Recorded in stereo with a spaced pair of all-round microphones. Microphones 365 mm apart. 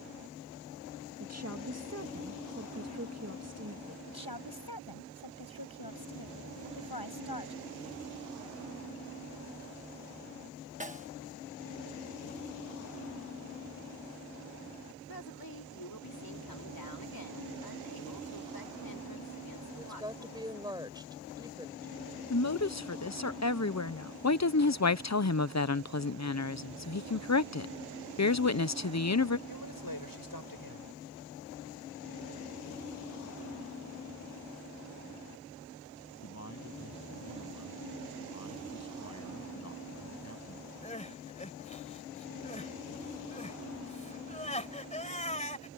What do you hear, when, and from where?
1.2 s a woman speaking: 45° right (ahead or behind)
4.1 s a woman speaking: 85° left
10.8 s a snare drum: 20° right (ahead or behind)
15.1 s a woman speaking: 70° left (ahead or behind)
19.8 s a woman speaking: 10° right (ahead or behind)
22.3 s a woman speaking: 45° left (ahead or behind)
24.2 s a woman speaking: 45° left (ahead or behind)
29.5 s a man speaking: 70° left (ahead or behind)
36.2 s a man speaking: 45° left (ahead or behind)
40.8 s crying: 20° left (ahead or behind)